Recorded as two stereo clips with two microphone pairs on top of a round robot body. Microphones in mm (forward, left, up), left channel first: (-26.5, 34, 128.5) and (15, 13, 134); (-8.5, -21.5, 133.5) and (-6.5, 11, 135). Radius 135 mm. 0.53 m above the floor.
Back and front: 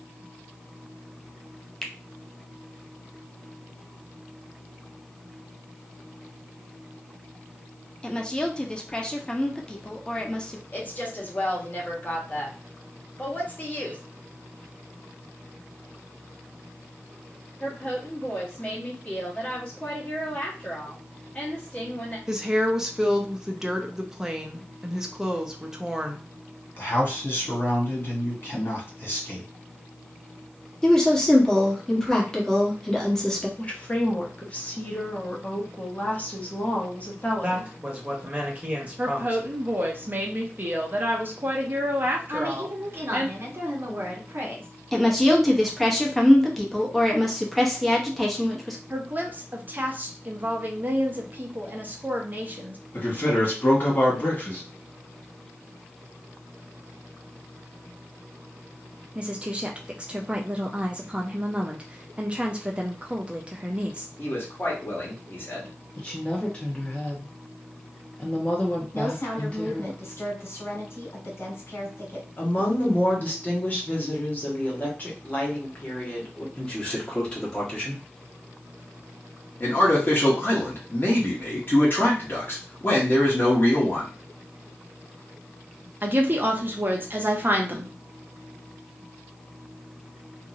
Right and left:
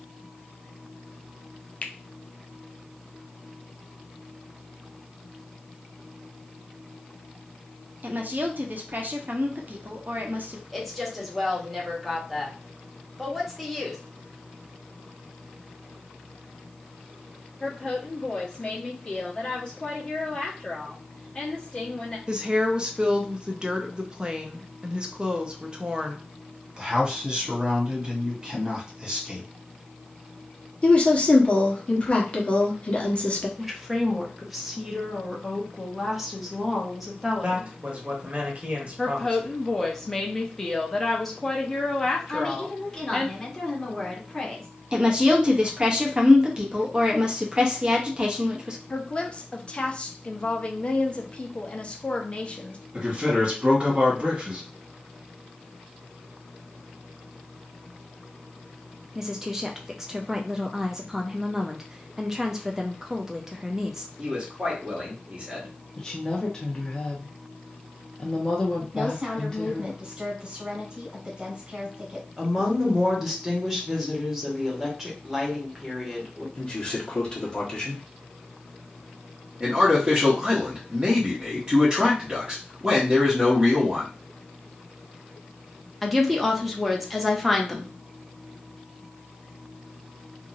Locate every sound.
1.8 s a finger snap: 140° right, 0.6 m
8.0 s a woman speaking: 90° left, 0.9 m
10.7 s a woman speaking: 175° left, 1.5 m
17.6 s a woman speaking: 150° right, 1.3 m
22.3 s a woman speaking: 55° left, 0.7 m
26.8 s a man speaking: 150° left, 1.9 m
30.8 s a woman speaking: 135° right, 1.2 m
33.6 s a woman speaking: 175° left, 1.2 m
37.4 s a man speaking: 35° left, 1.1 m
39.0 s a woman speaking: 25° right, 0.8 m
42.3 s a woman speaking: 20° right, 1.6 m
44.9 s a woman speaking: 85° left, 1.1 m
48.9 s a woman speaking: 65° right, 0.9 m
52.9 s a man speaking: 130° left, 1.7 m
59.1 s a woman speaking: 25° left, 0.6 m
64.2 s a man speaking: 145° left, 1.4 m
66.0 s a woman speaking: 155° right, 0.8 m
68.9 s a woman speaking: 150° left, 1.8 m
72.4 s a woman speaking: 170° left, 1.6 m
76.5 s a man speaking: 145° right, 1.4 m
79.6 s a man speaking: 145° left, 1.3 m
86.0 s a woman speaking: 5° right, 1.0 m